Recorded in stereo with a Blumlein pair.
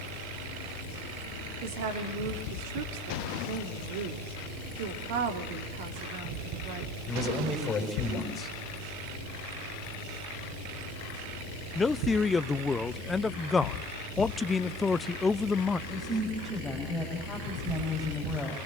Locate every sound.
1.6 s a woman speaking: 50° right, 3.5 m
7.1 s a man speaking: 20° left, 7 m
11.8 s a man speaking: 10° left, 0.8 m
15.9 s a woman speaking: straight ahead, 6 m